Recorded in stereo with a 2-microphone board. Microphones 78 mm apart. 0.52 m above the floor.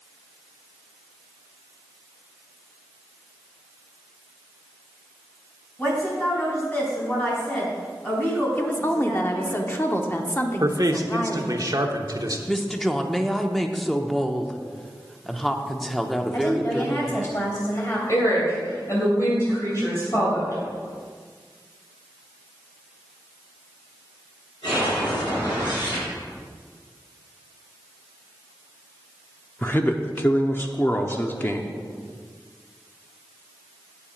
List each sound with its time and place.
5.8 s a woman speaking: 20° left (ahead or behind), 4 m
8.6 s a woman speaking: 30° left (ahead or behind), 1.0 m
10.6 s a man speaking: 45° right (ahead or behind), 1.0 m
12.5 s a woman speaking: 5° left (ahead or behind), 0.8 m
16.3 s a woman speaking: 35° left (ahead or behind), 3.5 m
18.1 s a woman speaking: 40° left (ahead or behind), 3 m
24.6 s a whoosh: 60° left (ahead or behind), 5.5 m
29.6 s a man speaking: 25° left (ahead or behind), 0.7 m